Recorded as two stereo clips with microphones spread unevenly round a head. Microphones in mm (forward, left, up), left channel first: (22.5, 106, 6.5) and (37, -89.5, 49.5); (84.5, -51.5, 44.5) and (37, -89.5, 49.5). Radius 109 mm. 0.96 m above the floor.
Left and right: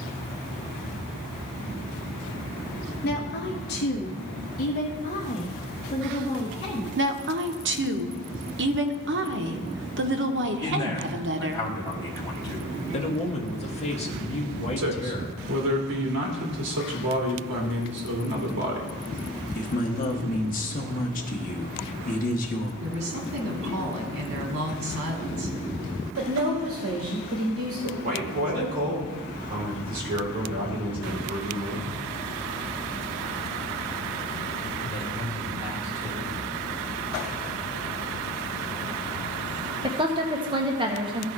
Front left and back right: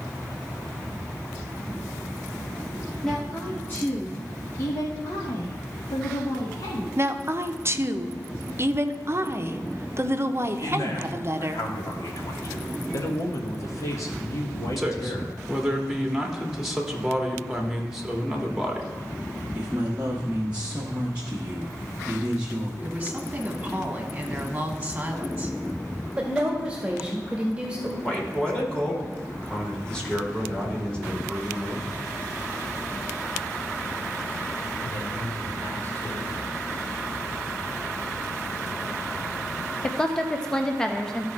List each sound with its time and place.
3.0 s a woman speaking: 120° left, 0.9 m; by 6.9 s 30° left, 1.9 m
7.0 s a woman speaking: 105° right, 0.8 m
10.6 s a man speaking: 25° left, 2.5 m
12.9 s a man speaking: 50° left, 1.5 m
14.8 s a man speaking: 55° right, 2.0 m
19.6 s a man speaking: 140° left, 0.7 m
22.8 s a woman speaking: 75° right, 2 m
26.2 s a woman speaking: 70° right, 1.5 m
28.0 s a man speaking: 35° right, 3.5 m
34.8 s a man speaking: 5° right, 4.5 m
39.8 s a woman speaking: 20° right, 0.8 m